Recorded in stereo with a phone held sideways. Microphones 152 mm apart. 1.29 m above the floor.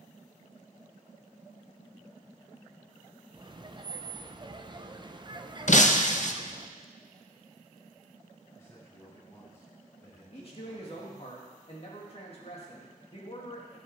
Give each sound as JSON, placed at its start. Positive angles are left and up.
{"t": 3.3, "sound": "laughter", "side_deg": -30, "distance_m": 0.7}
{"t": 5.7, "sound": "breaking glass", "side_deg": 55, "distance_m": 0.6}
{"t": 8.6, "sound": "a man speaking", "side_deg": 20, "distance_m": 4.0}
{"t": 10.3, "sound": "a man speaking", "side_deg": 45, "distance_m": 2.0}